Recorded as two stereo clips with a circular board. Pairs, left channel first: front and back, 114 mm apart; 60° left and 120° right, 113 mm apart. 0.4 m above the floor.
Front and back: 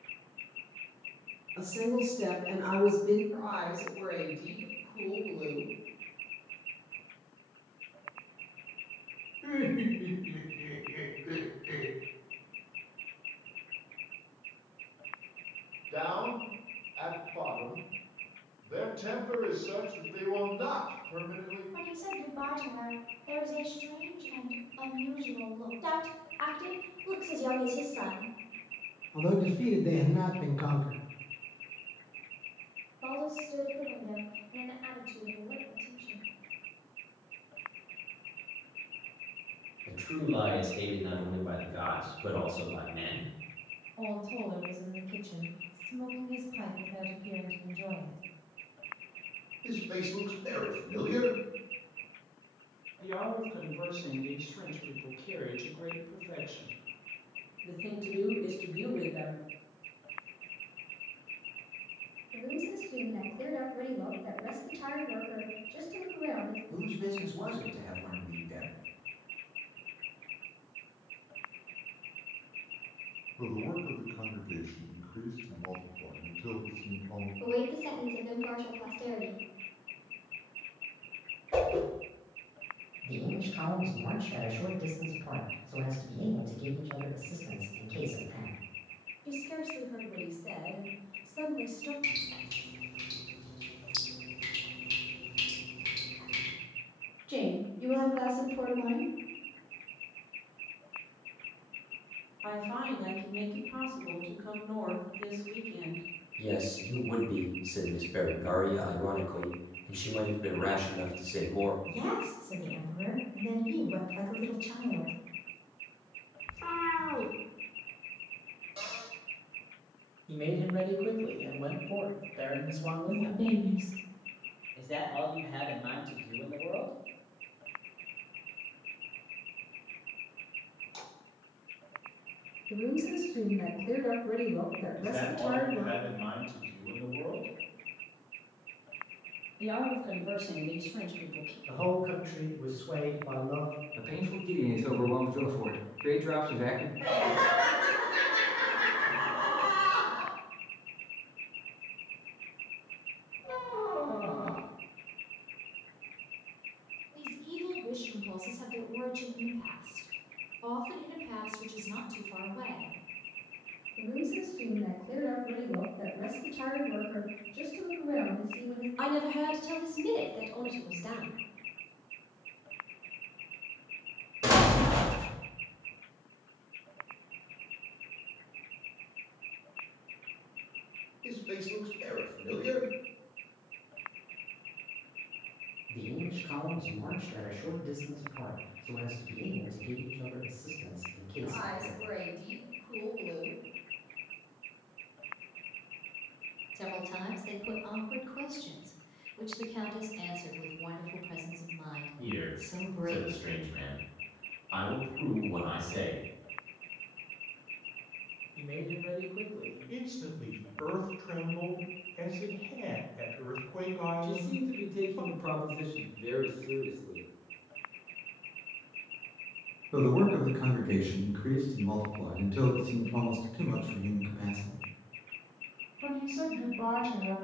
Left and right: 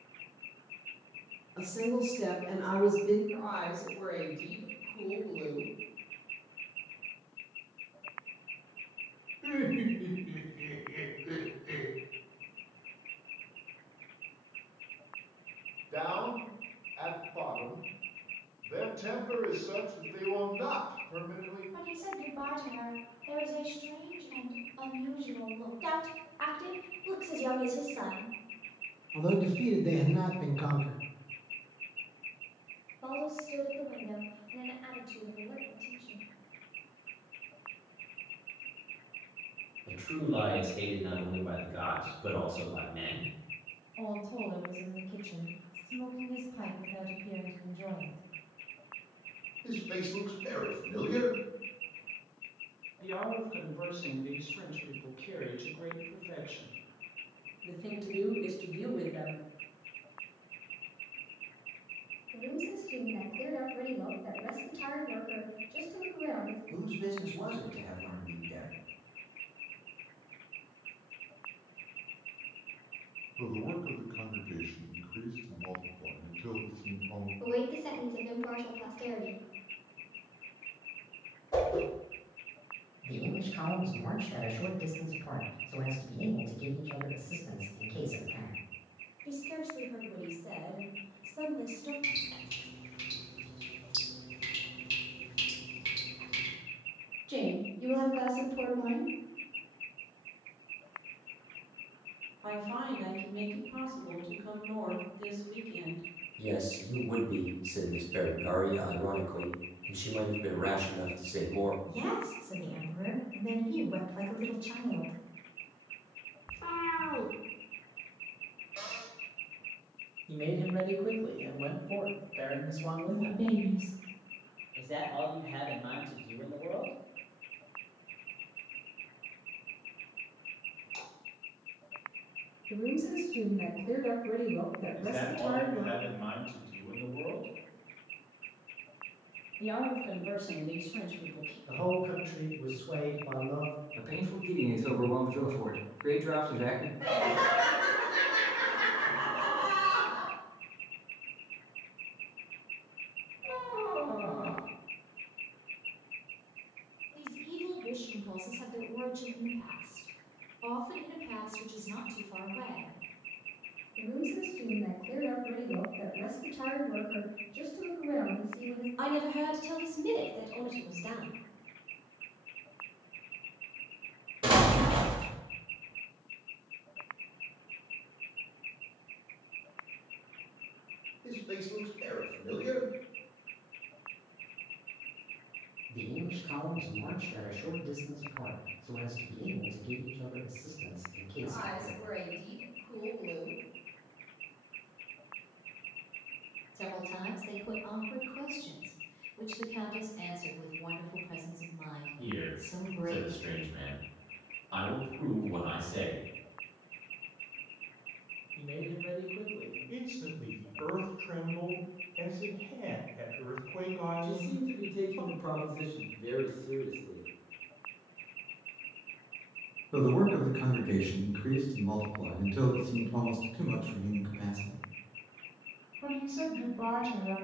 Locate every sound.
1.6 s a woman speaking: 160° left, 0.8 m
3.3 s a woman speaking: 130° left, 1.3 m
9.4 s laughter: 30° right, 1.2 m
15.9 s a man speaking: 175° right, 1.2 m
21.7 s a woman speaking: 150° right, 1.9 m
25.8 s a woman speaking: 155° right, 0.9 m
29.1 s a man speaking: 50° right, 0.8 m
33.0 s a woman speaking: 155° left, 0.8 m
39.9 s a man speaking: 175° right, 1.4 m
44.0 s a woman speaking: 125° left, 1.9 m
49.6 s a man speaking: 140° left, 1.6 m
53.0 s a woman speaking: straight ahead, 1.0 m
57.6 s a woman speaking: 30° right, 1.4 m
62.3 s a woman speaking: 170° left, 1.6 m
66.7 s a man speaking: 130° right, 2.0 m
73.4 s a man speaking: 45° right, 0.9 m
77.4 s a woman speaking: 5° right, 1.0 m
81.5 s a whoosh: 100° left, 1.1 m
83.0 s a man speaking: 125° left, 1.8 m
89.2 s a woman speaking: 75° right, 1.0 m
92.0 s dripping: 145° right, 1.7 m
97.3 s a woman speaking: 115° right, 1.3 m
102.4 s a woman speaking: 115° right, 1.9 m
106.4 s a man speaking: 80° right, 1.2 m
111.8 s a woman speaking: 170° left, 1.4 m
116.5 s a cat meowing: 90° left, 0.7 m
118.8 s a cupboard door: 165° left, 1.0 m
120.3 s a man speaking: 175° right, 1.7 m
123.1 s a woman speaking: 115° left, 0.9 m
124.8 s a man speaking: 80° right, 1.0 m
130.9 s a splash: 155° left, 1.5 m
132.7 s a woman speaking: 85° right, 1.5 m
134.9 s a man speaking: 125° left, 1.3 m
139.6 s a woman speaking: 125° left, 2.0 m
141.7 s a man speaking: 115° right, 1.8 m
144.0 s a man speaking: 110° right, 0.9 m
147.0 s laughter: 130° right, 1.4 m
153.4 s a squeak: 50° right, 0.6 m
157.2 s a woman speaking: 165° right, 0.9 m
164.0 s a woman speaking: 170° left, 1.3 m
169.0 s a woman speaking: 75° right, 1.0 m
174.4 s an explosion: 135° right, 0.8 m
181.2 s a man speaking: 80° left, 1.3 m
185.9 s a man speaking: 110° right, 0.9 m
191.4 s a woman speaking: 115° left, 1.5 m
196.8 s a woman speaking: 80° left, 0.9 m
202.2 s a man speaking: 140° right, 1.9 m
208.6 s a man speaking: 125° left, 0.8 m
209.9 s a man speaking: 85° right, 1.1 m
214.2 s a man speaking: 110° left, 1.2 m
219.9 s a man speaking: 160° right, 0.8 m
226.0 s a woman speaking: 175° left, 1.7 m